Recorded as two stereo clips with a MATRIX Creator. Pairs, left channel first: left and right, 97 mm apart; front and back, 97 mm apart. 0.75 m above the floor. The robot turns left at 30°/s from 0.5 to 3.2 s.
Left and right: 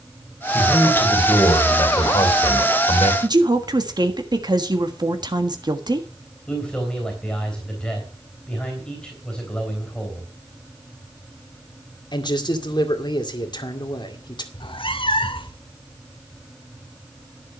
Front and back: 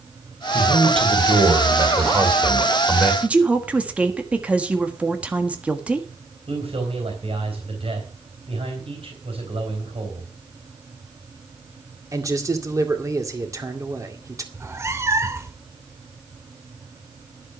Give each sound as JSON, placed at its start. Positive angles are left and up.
{"t": 0.5, "sound": "a man speaking", "azimuth_deg": 170, "distance_m": 2.5}
{"t": 3.2, "sound": "a woman speaking", "azimuth_deg": -105, "distance_m": 1.5}
{"t": 6.5, "sound": "a man speaking", "azimuth_deg": 170, "distance_m": 3.0}
{"t": 12.1, "sound": "a man speaking", "azimuth_deg": 125, "distance_m": 2.0}
{"t": 14.5, "sound": "a cat meowing", "azimuth_deg": 120, "distance_m": 1.1}